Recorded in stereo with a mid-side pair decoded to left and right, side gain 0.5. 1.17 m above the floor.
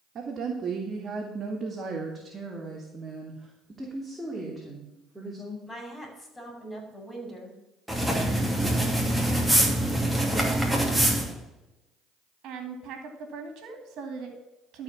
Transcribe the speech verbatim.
Evidently, he had no desire to terrorize the man, but to conciliate him for his own. My hat's stomping up the winder. And pack up the furniture so that it can be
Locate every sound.
0.1 s a woman speaking: 50° right, 2 m; by 5.6 s 5° right, 3.5 m
5.7 s a woman speaking: 20° left, 5.5 m
7.9 s writing: straight ahead, 2.5 m
12.4 s a woman speaking: 65° right, 2 m